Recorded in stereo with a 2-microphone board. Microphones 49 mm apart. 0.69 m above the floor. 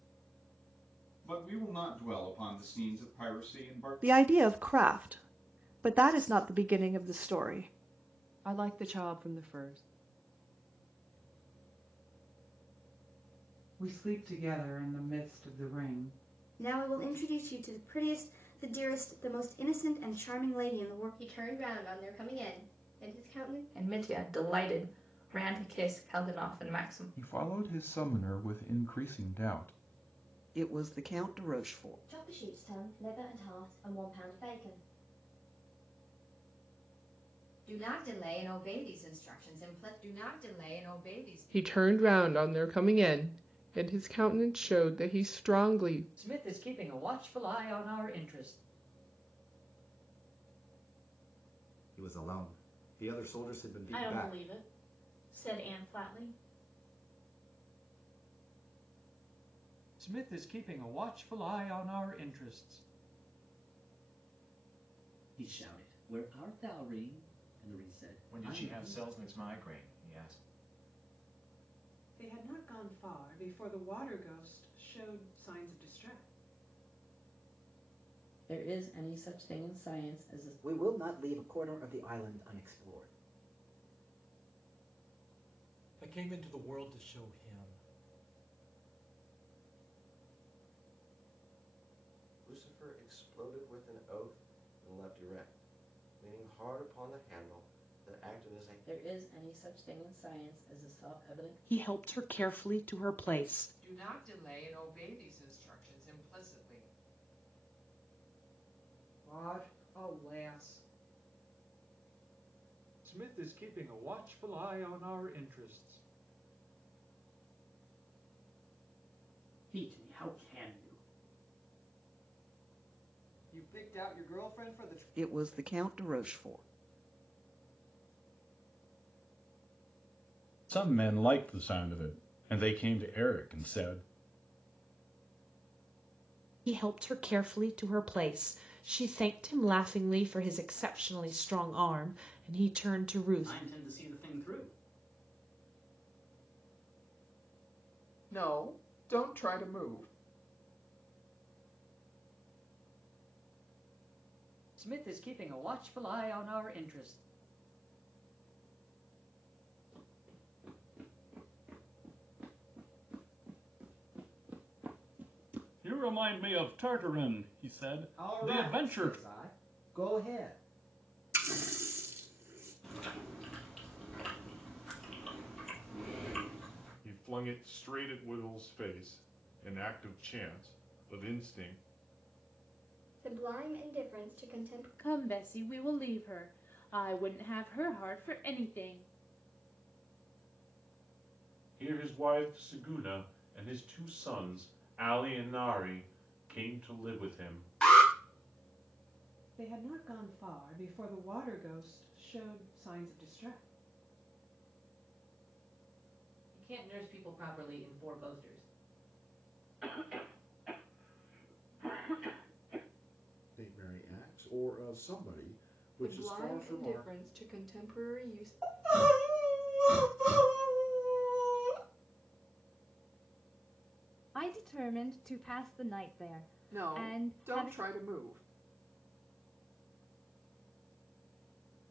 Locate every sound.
1.2 s a man speaking: 20° left (ahead or behind), 4.5 m
4.0 s a woman speaking: 35° right (ahead or behind), 0.6 m
8.4 s a woman speaking: 25° right (ahead or behind), 0.7 m
13.8 s a woman speaking: 5° left (ahead or behind), 4 m
16.6 s a woman speaking: 65° left (ahead or behind), 1.6 m
21.2 s a woman speaking: 10° left (ahead or behind), 4.5 m
23.8 s a woman speaking: 10° right (ahead or behind), 2.5 m
27.2 s a man speaking: 55° left (ahead or behind), 1.0 m
30.6 s a woman speaking: 10° right (ahead or behind), 0.8 m
32.1 s a woman speaking: 20° left (ahead or behind), 4 m
37.7 s a woman speaking: 10° left (ahead or behind), 4 m
40.0 s a woman speaking: 25° left (ahead or behind), 2.5 m
41.5 s a woman speaking: 10° right (ahead or behind), 0.6 m
46.2 s a man speaking: 30° right (ahead or behind), 3 m
52.0 s a man speaking: 70° left (ahead or behind), 1.7 m
53.9 s a woman speaking: 40° left (ahead or behind), 3 m
60.0 s a man speaking: 10° right (ahead or behind), 1.2 m
65.4 s a man speaking: 25° right (ahead or behind), 5.5 m
68.3 s a man speaking: 20° right (ahead or behind), 5.5 m
72.2 s a woman speaking: 35° left (ahead or behind), 2.5 m
78.5 s a woman speaking: 25° left (ahead or behind), 1.3 m
80.6 s a man speaking: 55° right (ahead or behind), 2 m
86.0 s a man speaking: 10° left (ahead or behind), 2 m
92.5 s a man speaking: 5° right (ahead or behind), 2.5 m
98.9 s a woman speaking: 10° left (ahead or behind), 4.5 m
101.7 s a woman speaking: 45° left (ahead or behind), 0.7 m
103.8 s a woman speaking: 10° left (ahead or behind), 5 m
109.3 s a woman speaking: 15° left (ahead or behind), 2.5 m
113.0 s a man speaking: 50° right (ahead or behind), 1.5 m
119.7 s a man speaking: 5° right (ahead or behind), 5 m
123.5 s a woman speaking: 70° left (ahead or behind), 1.9 m
125.2 s a woman speaking: 25° right (ahead or behind), 0.6 m
130.7 s a man speaking: 35° left (ahead or behind), 0.8 m
136.7 s a woman speaking: 20° right (ahead or behind), 0.6 m
143.4 s a man speaking: 40° left (ahead or behind), 3 m
148.3 s a woman speaking: 55° left (ahead or behind), 1.0 m
154.8 s a man speaking: 30° right (ahead or behind), 1.4 m
159.9 s footsteps: 20° right (ahead or behind), 5 m; by 165.7 s 45° right (ahead or behind), 1.0 m
165.8 s a man speaking: 45° right (ahead or behind), 1.0 m
168.2 s a man speaking: 10° left (ahead or behind), 1.7 m
171.3 s a running tap: 70° right (ahead or behind), 1.1 m
172.8 s chewing: 5° left (ahead or behind), 3.5 m
177.0 s a man speaking: 20° left (ahead or behind), 1.6 m
183.2 s a woman speaking: 45° right (ahead or behind), 2.5 m
185.0 s a woman speaking: 50° left (ahead or behind), 1.1 m
191.8 s a man speaking: 25° right (ahead or behind), 3 m
197.8 s an alarm: 15° left (ahead or behind), 2.5 m
199.6 s a woman speaking: 15° right (ahead or behind), 1.4 m
206.5 s a man speaking: 25° right (ahead or behind), 3.5 m
209.8 s a cough: 5° right (ahead or behind), 5 m
213.6 s a man speaking: 75° left (ahead or behind), 2.0 m
216.0 s a woman speaking: 5° right (ahead or behind), 2.5 m
218.6 s crying: 10° right (ahead or behind), 6 m
224.3 s a woman speaking: 10° left (ahead or behind), 0.5 m
226.7 s a woman speaking: 65° right (ahead or behind), 1.7 m